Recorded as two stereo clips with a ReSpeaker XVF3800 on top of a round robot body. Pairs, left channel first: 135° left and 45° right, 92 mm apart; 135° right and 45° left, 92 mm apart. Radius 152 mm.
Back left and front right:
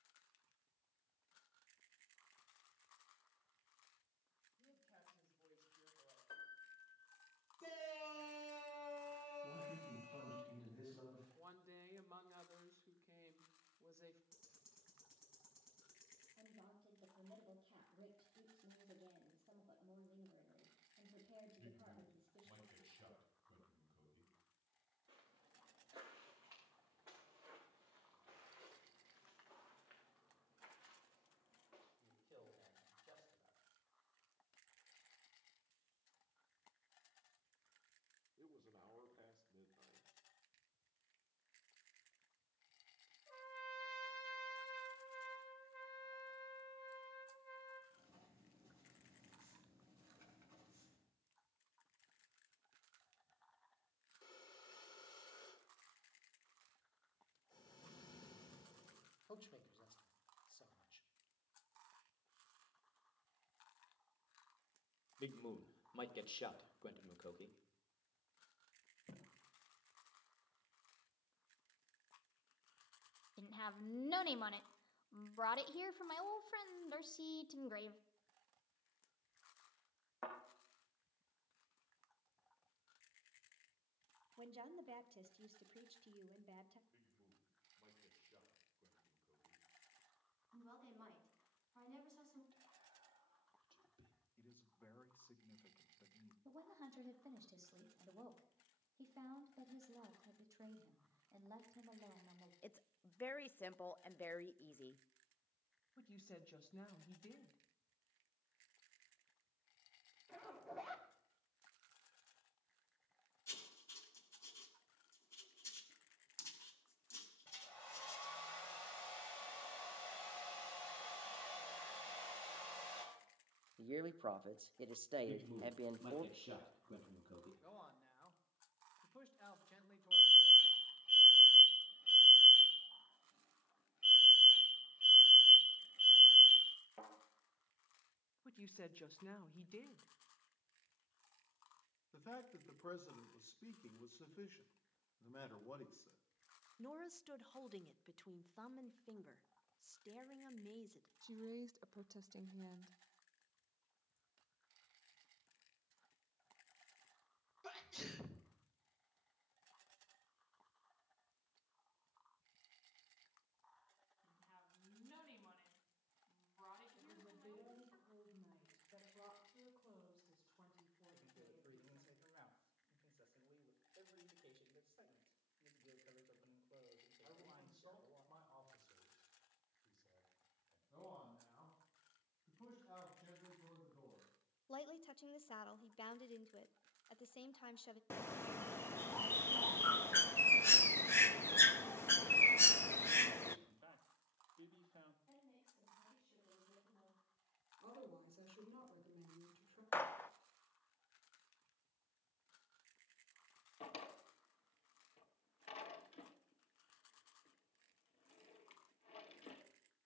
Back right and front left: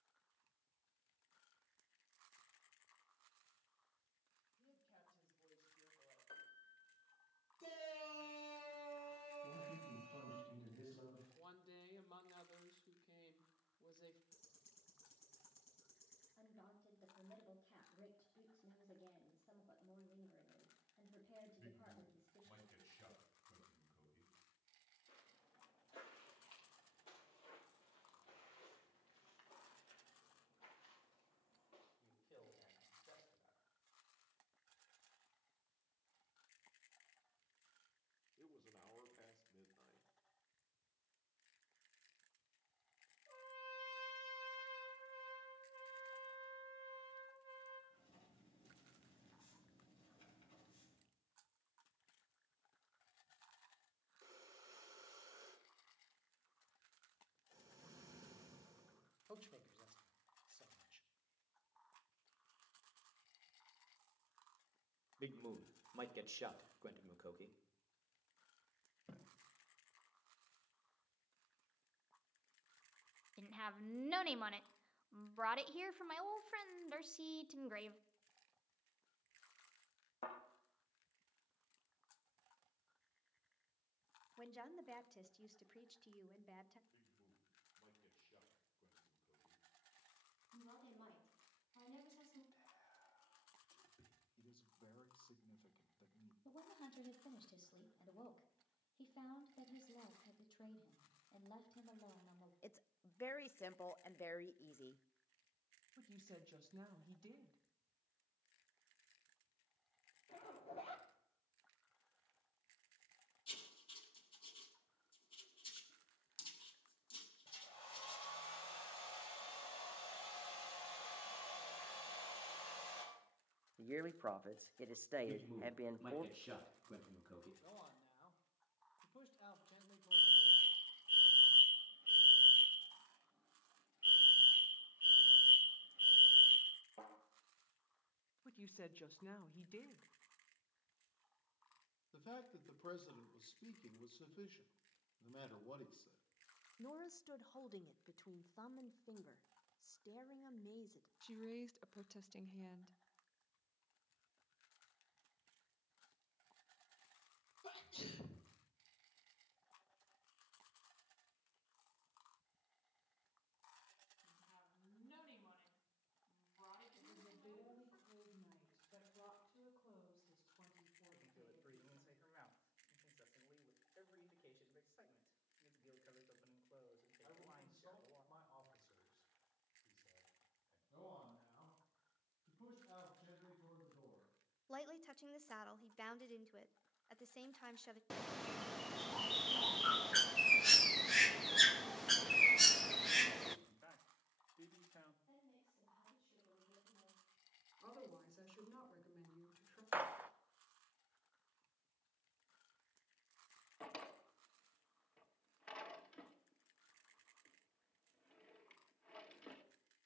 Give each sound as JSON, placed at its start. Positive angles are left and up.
{"t": 4.6, "sound": "a woman speaking", "azimuth_deg": -110, "distance_m": 5.5}
{"t": 6.3, "sound": "a piano", "azimuth_deg": -175, "distance_m": 2.0}
{"t": 7.6, "sound": "a shout", "azimuth_deg": -155, "distance_m": 8.5}
{"t": 9.4, "sound": "a man speaking", "azimuth_deg": -130, "distance_m": 6.0}
{"t": 11.3, "sound": "a woman speaking", "azimuth_deg": -105, "distance_m": 1.9}
{"t": 14.3, "sound": "ticking", "azimuth_deg": -130, "distance_m": 6.5}
{"t": 16.4, "sound": "a woman speaking", "azimuth_deg": -70, "distance_m": 2.5}
{"t": 21.6, "sound": "a man speaking", "azimuth_deg": -80, "distance_m": 4.5}
{"t": 25.1, "sound": "footsteps", "azimuth_deg": -95, "distance_m": 5.0}
{"t": 32.0, "sound": "a man speaking", "azimuth_deg": -100, "distance_m": 6.0}
{"t": 38.4, "sound": "a man speaking", "azimuth_deg": -50, "distance_m": 1.4}
{"t": 43.3, "sound": "a trumpet", "azimuth_deg": -140, "distance_m": 7.5}
{"t": 47.9, "sound": "writing", "azimuth_deg": -110, "distance_m": 5.0}
{"t": 54.2, "sound": "breathing", "azimuth_deg": 95, "distance_m": 1.0}
{"t": 59.3, "sound": "a man speaking", "azimuth_deg": 125, "distance_m": 1.5}
{"t": 65.2, "sound": "a man speaking", "azimuth_deg": 100, "distance_m": 1.0}
{"t": 69.1, "sound": "a thud", "azimuth_deg": 145, "distance_m": 0.8}
{"t": 73.4, "sound": "a woman speaking", "azimuth_deg": 125, "distance_m": 0.7}
{"t": 80.2, "sound": "a thud", "azimuth_deg": -140, "distance_m": 4.5}
{"t": 84.4, "sound": "a woman speaking", "azimuth_deg": -45, "distance_m": 0.9}
{"t": 86.9, "sound": "a man speaking", "azimuth_deg": -110, "distance_m": 3.5}
{"t": 90.5, "sound": "a woman speaking", "azimuth_deg": -140, "distance_m": 9.0}
{"t": 92.5, "sound": "whispering", "azimuth_deg": -75, "distance_m": 2.0}
{"t": 94.4, "sound": "a man speaking", "azimuth_deg": -155, "distance_m": 1.6}
{"t": 96.5, "sound": "a woman speaking", "azimuth_deg": -100, "distance_m": 2.0}
{"t": 102.6, "sound": "a woman speaking", "azimuth_deg": -175, "distance_m": 0.5}
{"t": 106.0, "sound": "a woman speaking", "azimuth_deg": 85, "distance_m": 1.3}
{"t": 110.3, "sound": "a zipper", "azimuth_deg": -130, "distance_m": 1.6}
{"t": 113.5, "sound": "writing", "azimuth_deg": -160, "distance_m": 1.8}
{"t": 117.5, "sound": "a hair dryer", "azimuth_deg": -150, "distance_m": 5.5}
{"t": 123.8, "sound": "a man speaking", "azimuth_deg": -25, "distance_m": 0.6}
{"t": 125.2, "sound": "a man speaking", "azimuth_deg": -40, "distance_m": 2.5}
{"t": 127.6, "sound": "a man speaking", "azimuth_deg": -145, "distance_m": 1.4}
{"t": 130.1, "sound": "a fire alarm", "azimuth_deg": 20, "distance_m": 1.5}
{"t": 137.0, "sound": "a thud", "azimuth_deg": -125, "distance_m": 7.0}
{"t": 138.4, "sound": "a woman speaking", "azimuth_deg": -175, "distance_m": 0.8}
{"t": 142.1, "sound": "a man speaking", "azimuth_deg": -160, "distance_m": 1.3}
{"t": 146.8, "sound": "a woman speaking", "azimuth_deg": -130, "distance_m": 0.7}
{"t": 151.2, "sound": "a woman speaking", "azimuth_deg": -45, "distance_m": 0.5}
{"t": 157.6, "sound": "a sneeze", "azimuth_deg": -130, "distance_m": 1.3}
{"t": 164.2, "sound": "a woman speaking", "azimuth_deg": -130, "distance_m": 7.0}
{"t": 167.0, "sound": "a woman speaking", "azimuth_deg": -115, "distance_m": 4.0}
{"t": 171.1, "sound": "a man speaking", "azimuth_deg": -65, "distance_m": 3.5}
{"t": 177.2, "sound": "a man speaking", "azimuth_deg": -95, "distance_m": 5.0}
{"t": 180.9, "sound": "a man speaking", "azimuth_deg": -155, "distance_m": 8.5}
{"t": 184.7, "sound": "a woman speaking", "azimuth_deg": 140, "distance_m": 0.6}
{"t": 188.1, "sound": "a bird", "azimuth_deg": 140, "distance_m": 0.7}
{"t": 193.7, "sound": "a man speaking", "azimuth_deg": -75, "distance_m": 1.6}
{"t": 195.2, "sound": "a woman speaking", "azimuth_deg": -140, "distance_m": 8.5}
{"t": 197.8, "sound": "a woman speaking", "azimuth_deg": -50, "distance_m": 3.5}
{"t": 199.9, "sound": "a gunshot", "azimuth_deg": 95, "distance_m": 0.8}
{"t": 203.8, "sound": "a drawer", "azimuth_deg": 145, "distance_m": 0.9}